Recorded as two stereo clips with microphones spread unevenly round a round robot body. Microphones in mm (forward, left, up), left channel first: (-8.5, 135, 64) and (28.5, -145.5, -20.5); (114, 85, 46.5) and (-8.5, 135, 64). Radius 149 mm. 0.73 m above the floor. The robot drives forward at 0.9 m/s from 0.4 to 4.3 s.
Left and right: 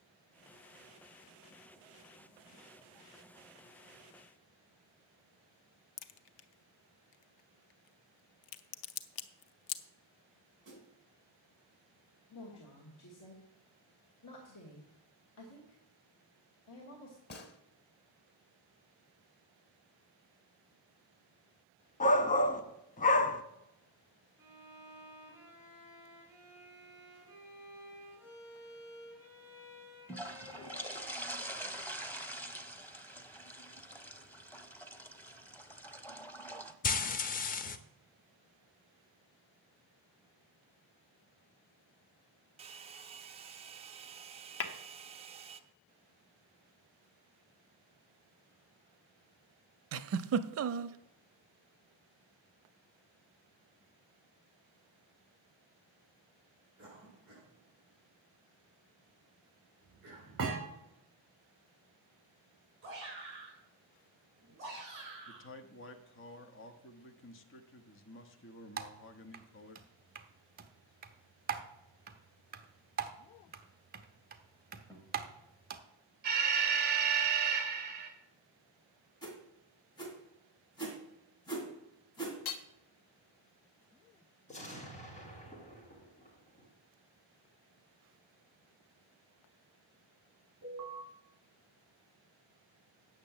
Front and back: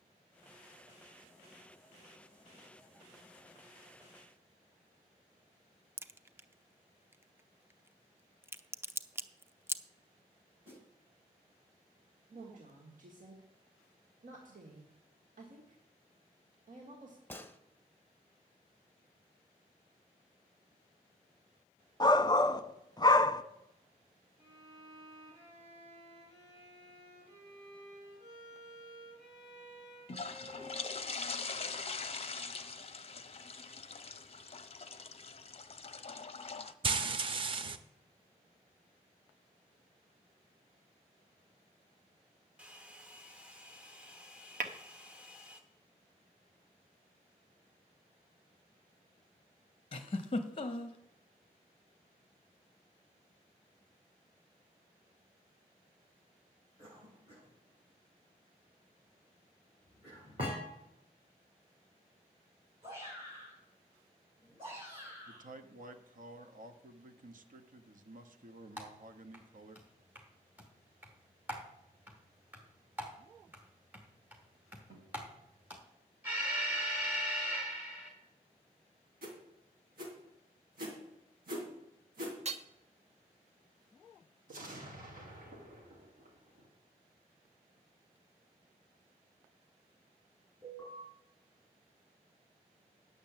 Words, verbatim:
No, John, she said. Not today. I think I am almost... The tight white collar, awkwardly constricted his muscular mahogany color.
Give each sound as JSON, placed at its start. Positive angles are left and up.
{"t": 6.0, "sound": "a crack", "azimuth_deg": 80, "distance_m": 0.7}
{"t": 10.7, "sound": "a snare drum", "azimuth_deg": -135, "distance_m": 6.0}
{"t": 12.3, "sound": "a woman speaking", "azimuth_deg": 140, "distance_m": 1.8}
{"t": 17.3, "sound": "a gunshot", "azimuth_deg": 55, "distance_m": 1.0}
{"t": 22.0, "sound": "a shout", "azimuth_deg": 25, "distance_m": 0.9}
{"t": 24.4, "sound": "a violin", "azimuth_deg": -165, "distance_m": 4.0}
{"t": 30.1, "sound": "a toilet flushing", "azimuth_deg": 25, "distance_m": 0.6}
{"t": 36.8, "sound": "frying", "azimuth_deg": 130, "distance_m": 0.5}
{"t": 42.6, "sound": "a hair dryer", "azimuth_deg": -115, "distance_m": 0.7}
{"t": 44.6, "sound": "tapping", "azimuth_deg": 145, "distance_m": 1.0}
{"t": 49.9, "sound": "a giggle", "azimuth_deg": -65, "distance_m": 0.6}
{"t": 56.8, "sound": "a cough", "azimuth_deg": -140, "distance_m": 7.5}
{"t": 60.4, "sound": "a thud", "azimuth_deg": -135, "distance_m": 3.5}
{"t": 62.8, "sound": "a shout", "azimuth_deg": -135, "distance_m": 7.5}
{"t": 65.3, "sound": "a man speaking", "azimuth_deg": 155, "distance_m": 0.9}
{"t": 68.8, "sound": "typing on a keyboard", "azimuth_deg": -120, "distance_m": 0.9}
{"t": 74.9, "sound": "a guitar", "azimuth_deg": 180, "distance_m": 2.5}
{"t": 76.2, "sound": "an alarm", "azimuth_deg": -120, "distance_m": 1.9}
{"t": 79.2, "sound": "a whoosh", "azimuth_deg": 175, "distance_m": 3.0}
{"t": 82.5, "sound": "hammering", "azimuth_deg": 125, "distance_m": 1.2}
{"t": 84.5, "sound": "an explosion", "azimuth_deg": 170, "distance_m": 2.0}
{"t": 90.6, "sound": "an alarm", "azimuth_deg": -115, "distance_m": 5.5}